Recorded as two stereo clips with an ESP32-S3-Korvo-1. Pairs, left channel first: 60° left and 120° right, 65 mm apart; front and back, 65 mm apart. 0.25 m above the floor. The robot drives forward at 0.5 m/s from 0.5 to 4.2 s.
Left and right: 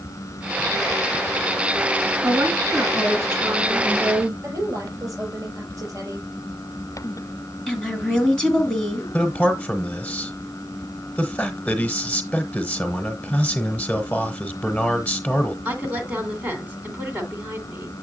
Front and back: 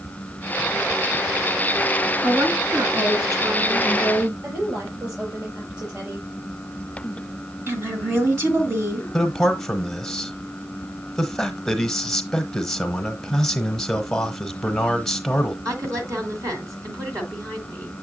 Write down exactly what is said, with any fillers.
I wonder how Eric's timeline goes. A new life was opening up to Teddy. Am I really to believe? But apart from this, the fact that he suspected someone of passing himself off as Bernard startled. I could let down the fence and put it up behind me.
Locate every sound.
2.2 s a woman speaking: 165° right, 2.5 m; by 4.3 s 170° right, 3.5 m
4.4 s a woman speaking: 165° right, 5 m
7.7 s a woman speaking: 140° left, 2.5 m
9.1 s a man speaking: 75° left, 1.1 m
15.7 s a woman speaking: straight behind, 2.5 m